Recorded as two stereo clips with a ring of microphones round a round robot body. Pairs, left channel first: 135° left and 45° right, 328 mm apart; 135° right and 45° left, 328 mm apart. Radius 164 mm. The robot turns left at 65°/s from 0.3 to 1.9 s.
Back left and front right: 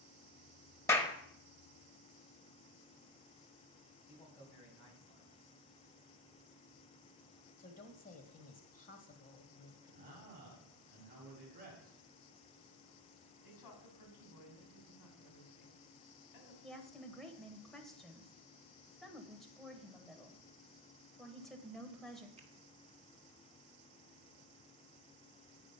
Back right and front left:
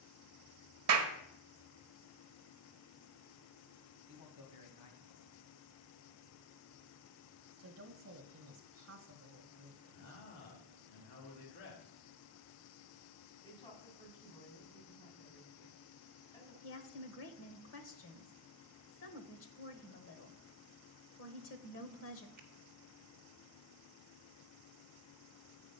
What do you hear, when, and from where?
0.9 s a clap: 60° left, 0.9 m; by 1.1 s 40° left, 0.9 m
4.1 s a man speaking: 155° right, 2 m
7.6 s a woman speaking: 80° left, 1.3 m
9.9 s a man speaking: 100° right, 1.9 m
13.4 s a woman speaking: 150° left, 3 m
16.6 s a woman speaking: 135° right, 1.1 m
22.4 s a finger snap: 10° left, 1.1 m